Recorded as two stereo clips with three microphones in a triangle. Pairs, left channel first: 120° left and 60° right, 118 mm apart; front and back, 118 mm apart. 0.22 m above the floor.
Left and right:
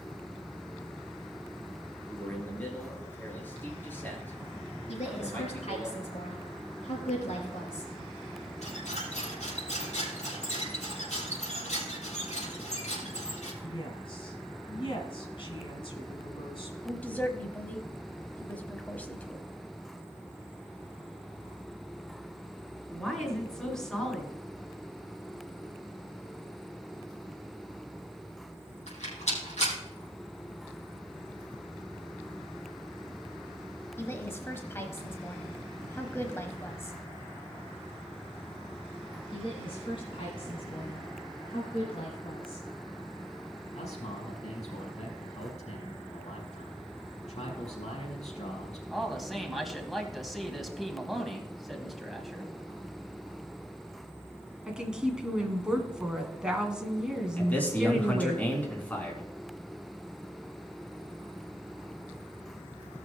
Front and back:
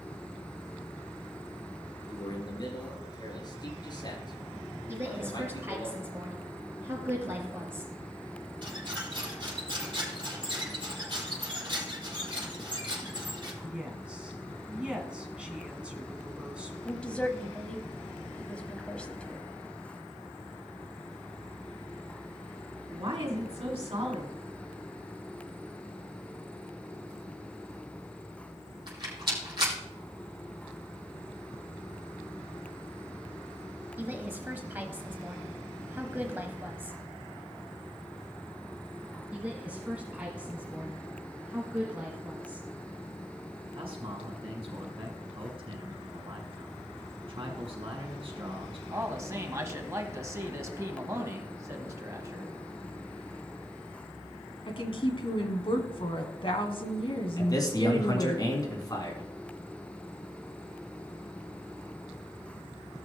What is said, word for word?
We're in the middle of a fairly steep descent. He lit his first pipe since born. How good life was. Yes, yes, she answered with a low squeak. What dessert do you believe? He whispered hoarsely to her. Why is it so solid? He lit his first pipe since born. How good life was. He lit his first pipe since born. How good life was. How small things will affect the whole town in a lifetime. Trifles light and straws. All the same, I should like to see this P. Maloney, said Mister Asher. I can keep you in work for a thousand years. At this, the young hunter aimed and fired.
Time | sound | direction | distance
2.1 | a man speaking | 50° left | 3.5 m
4.9 | a woman speaking | 110° left | 4.5 m
8.6 | a squeak | 135° left | 5 m
13.6 | a woman speaking | 100° left | 2 m
16.9 | a woman speaking | 65° left | 1.1 m
22.9 | a woman speaking | 155° right | 3 m
28.9 | a rattle | 130° left | 4 m
34.0 | a woman speaking | 140° left | 1.0 m
39.3 | a woman speaking | 105° left | 1.6 m
43.8 | a man speaking | 140° left | 4.5 m
48.9 | a man speaking | 145° right | 1.8 m
54.7 | a woman speaking | 25° left | 1.5 m
57.4 | a man speaking | 50° left | 2.5 m